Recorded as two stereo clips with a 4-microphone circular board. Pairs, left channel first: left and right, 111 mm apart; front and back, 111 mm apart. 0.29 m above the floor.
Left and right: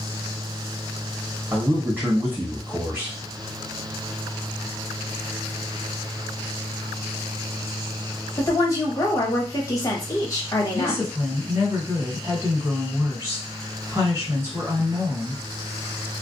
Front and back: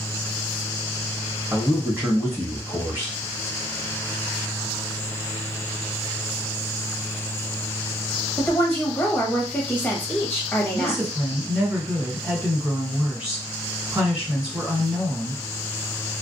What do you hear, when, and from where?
1.5 s a man speaking: 140° right, 1.0 m
8.4 s a woman speaking: 60° left, 1.0 m
10.7 s a woman speaking: 110° right, 1.6 m